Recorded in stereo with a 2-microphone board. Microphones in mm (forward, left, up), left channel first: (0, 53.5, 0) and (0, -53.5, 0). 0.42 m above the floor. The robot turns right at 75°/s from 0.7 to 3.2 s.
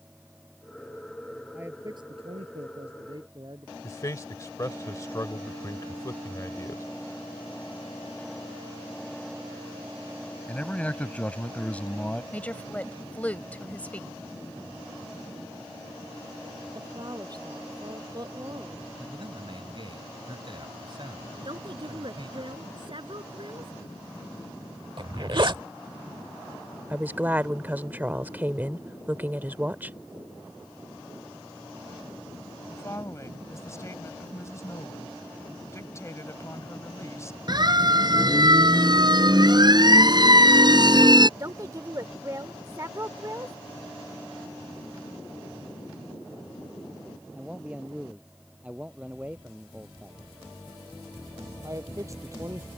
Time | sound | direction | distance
1.5 | a man speaking | 170° right | ?
3.8 | a man speaking | 30° left (ahead or behind) | ?
10.5 | a man speaking | 10° left (ahead or behind) | ?
12.3 | a woman speaking | 15° left (ahead or behind) | ?
16.8 | a woman speaking | 40° right (ahead or behind) | ?
19.0 | a man speaking | 55° right (ahead or behind) | ?
21.4 | a woman speaking | 50° right (ahead or behind) | ?
25.0 | a zipper | 50° right (ahead or behind) | ?
26.9 | a woman speaking | 15° right (ahead or behind) | ?
32.7 | a woman speaking | 25° left (ahead or behind) | ?
37.5 | a siren | 40° right (ahead or behind) | ?
41.4 | a woman speaking | 35° right (ahead or behind) | ?
47.4 | a man speaking | 15° right (ahead or behind) | ?
51.6 | a man speaking | 30° right (ahead or behind) | ?